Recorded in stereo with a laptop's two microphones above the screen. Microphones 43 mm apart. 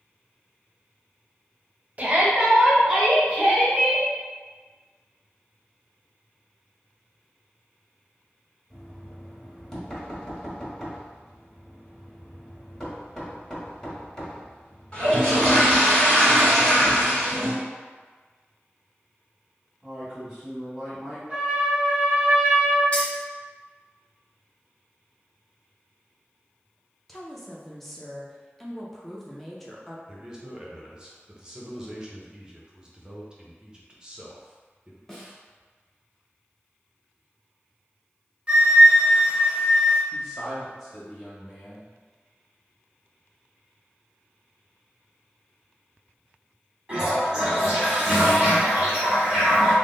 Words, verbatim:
ten power? Are you kidding me? Oh, I couldn't see the light, Mike. Tell us of them, sir, and we'll prove the major up. There is no evidence that the civilization of Egypt was developed in Egypt itself. It... Be silent, said the young man.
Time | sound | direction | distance
2.0 | a shout | 35° right (ahead or behind) | 0.7 m
8.7 | knocking | 10° left (ahead or behind) | 1.4 m
14.9 | a toilet flushing | 25° left (ahead or behind) | 1.4 m
19.8 | a man speaking | 10° right (ahead or behind) | 1.7 m
21.3 | a trumpet | 20° right (ahead or behind) | 1.8 m
22.9 | keys jangling | 30° left (ahead or behind) | 1.1 m
27.1 | a woman speaking | 5° left (ahead or behind) | 0.5 m
30.1 | a man speaking | 20° right (ahead or behind) | 0.6 m
35.1 | a snare drum | 5° left (ahead or behind) | 0.7 m
38.5 | a flute | 25° right (ahead or behind) | 0.6 m
40.1 | a man speaking | centre (ahead or behind) | 1.4 m
46.9 | a toilet flushing | 15° right (ahead or behind) | 1.6 m